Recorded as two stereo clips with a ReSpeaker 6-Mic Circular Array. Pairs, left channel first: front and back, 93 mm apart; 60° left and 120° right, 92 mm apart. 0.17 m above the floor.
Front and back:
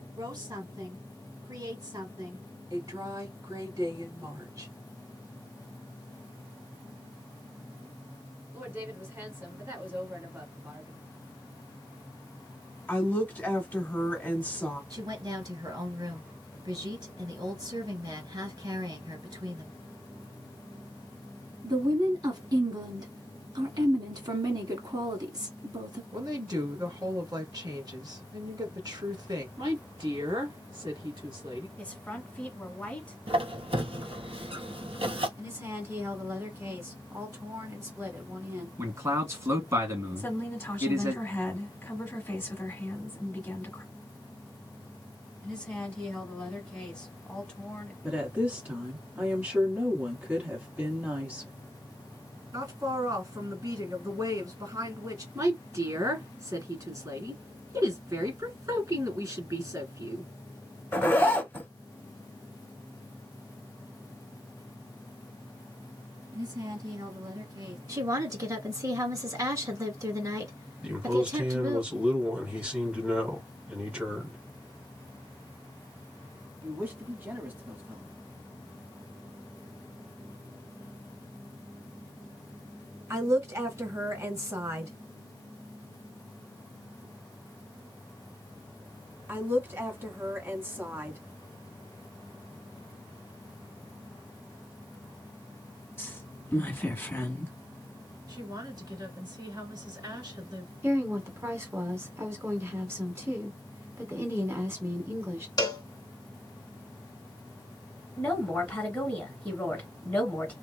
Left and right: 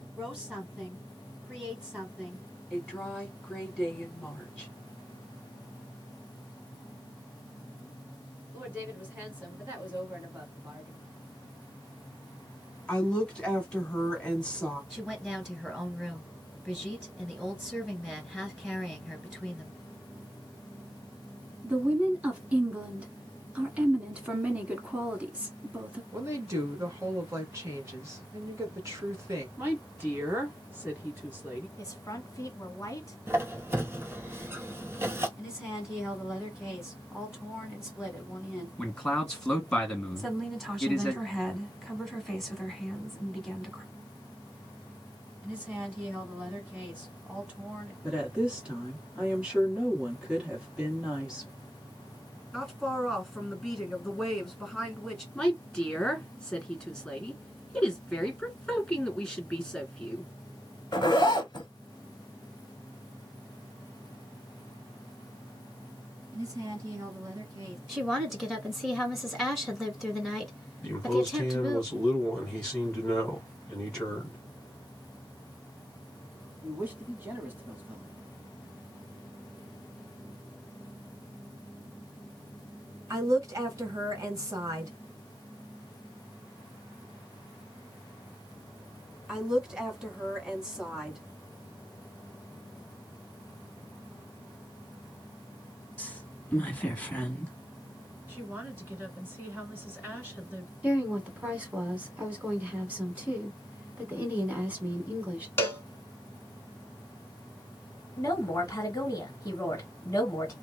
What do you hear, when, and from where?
0.2 s a woman speaking: 160° left, 2.5 m
2.7 s a woman speaking: 155° left, 2 m
8.5 s a woman speaking: 160° right, 1.7 m
12.9 s a woman speaking: 10° left, 1.7 m
14.9 s a woman speaking: 155° left, 2 m
21.6 s a woman speaking: 170° left, 1.4 m
26.1 s a woman speaking: 165° right, 1.5 m
29.6 s a woman speaking: straight behind, 2 m
31.8 s a woman speaking: 65° left, 1.2 m
33.3 s a squeak: 175° left, 0.8 m
35.4 s a woman speaking: 165° left, 1.8 m
38.8 s a man speaking: 140° left, 1.9 m
40.2 s a woman speaking: 25° right, 1.5 m
45.4 s a woman speaking: 65° right, 1.4 m
48.0 s a woman speaking: 175° right, 1.5 m
52.5 s a woman speaking: 150° left, 2.5 m
55.4 s a woman speaking: 145° left, 2 m
60.9 s a zipper: 60° left, 1.1 m
66.3 s a woman speaking: 160° right, 2.5 m
67.9 s a woman speaking: 155° left, 1.7 m
70.8 s a man speaking: 130° left, 1.3 m
76.6 s a man speaking: 150° right, 1.0 m
83.1 s a woman speaking: 145° right, 1.5 m
89.3 s a woman speaking: 165° left, 1.3 m
96.0 s a woman speaking: 15° left, 1.0 m
98.3 s a woman speaking: straight behind, 2 m
100.8 s a woman speaking: 175° right, 1.7 m
105.6 s a cowbell: 5° left, 1.2 m
108.2 s a woman speaking: 60° left, 1.3 m